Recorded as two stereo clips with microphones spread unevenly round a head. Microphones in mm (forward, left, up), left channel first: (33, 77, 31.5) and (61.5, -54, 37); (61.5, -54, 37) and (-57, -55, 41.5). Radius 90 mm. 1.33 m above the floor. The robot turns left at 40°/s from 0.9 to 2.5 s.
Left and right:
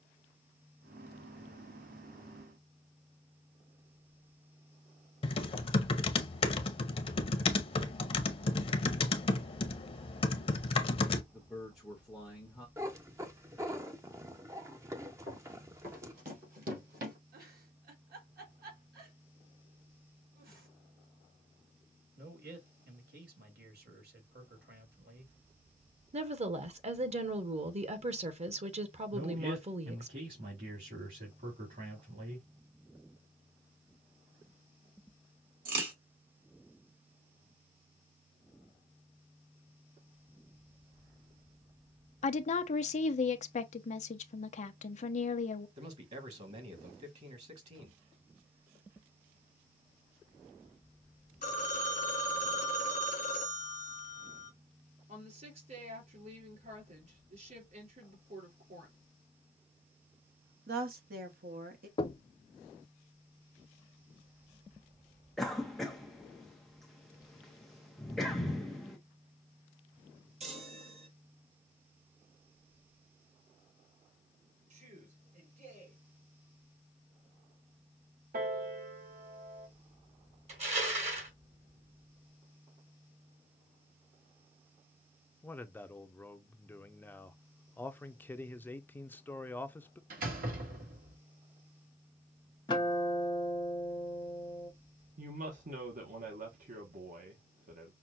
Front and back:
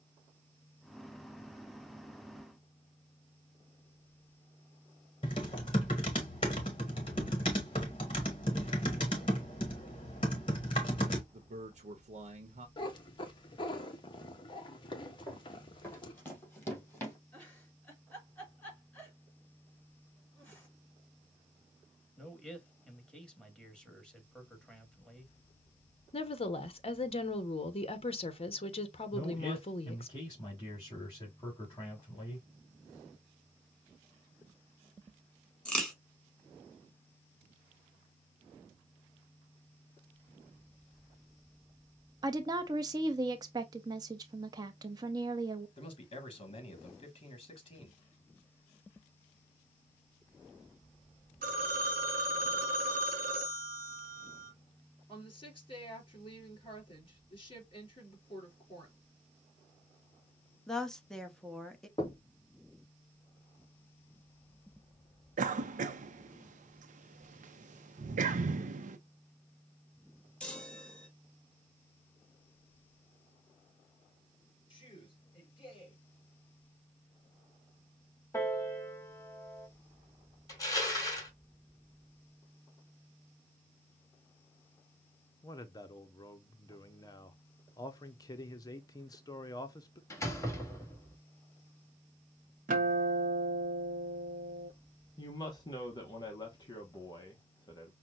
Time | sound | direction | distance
5.2 | typing on a keyboard | 60° left | 0.8 m
11.3 | a man speaking | 170° right | 1.0 m
12.8 | a cat meowing | 25° right | 0.7 m
15.3 | running footsteps | 75° right | 2 m
17.3 | a giggle | 70° right | 3.5 m
22.2 | a man speaking | 85° right | 1.9 m
26.1 | a woman speaking | 35° right | 1.0 m
29.1 | a man speaking | 55° right | 3 m
35.6 | a crack | 80° right | 2.5 m
42.2 | a woman speaking | 125° left | 0.6 m
45.8 | a man speaking | 40° right | 1.8 m
51.4 | a phone ringing | 150° left | 0.8 m
55.1 | a woman speaking | 45° right | 3.5 m
60.7 | a woman speaking | 85° right | 1.0 m
62.0 | knocking | 65° left | 0.5 m
65.4 | a cough | 170° right | 0.6 m
70.4 | a chime | 75° right | 1.4 m
74.7 | a man speaking | 50° right | 4.5 m
78.3 | a piano | 65° right | 1.0 m
80.5 | crushing | 55° right | 1.8 m
85.4 | a man speaking | 35° left | 0.6 m
90.1 | a door slam | 65° right | 1.5 m
92.7 | a guitar | 165° left | 0.9 m
95.2 | a woman speaking | 55° right | 0.9 m